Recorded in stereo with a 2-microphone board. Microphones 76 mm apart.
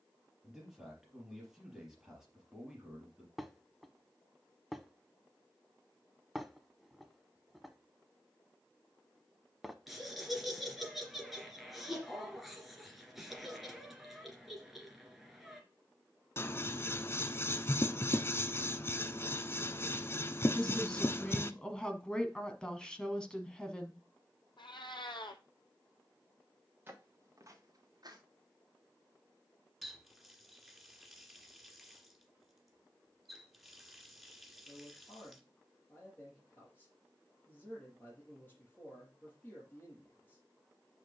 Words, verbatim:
And in fact, only a few days passed before we heard of the Sister Supreme, oh, how great art thou showest in heaven! There was hard by a bank of house, deserted by the English before, for fear of the Indians.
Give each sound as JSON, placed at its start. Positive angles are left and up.
{"t": 0.4, "sound": "a man speaking", "side_deg": -10, "distance_m": 4.5}
{"t": 3.4, "sound": "dishes clattering", "side_deg": 0, "distance_m": 0.7}
{"t": 9.9, "sound": "laughter", "side_deg": -5, "distance_m": 2.5}
{"t": 16.4, "sound": "scissors", "side_deg": 30, "distance_m": 0.5}
{"t": 20.5, "sound": "a woman speaking", "side_deg": 10, "distance_m": 1.3}
{"t": 24.6, "sound": "a cat meowing", "side_deg": 80, "distance_m": 1.1}
{"t": 26.9, "sound": "footsteps", "side_deg": -25, "distance_m": 2.0}
{"t": 29.8, "sound": "a running tap", "side_deg": 0, "distance_m": 1.4}
{"t": 34.7, "sound": "a man speaking", "side_deg": 20, "distance_m": 4.0}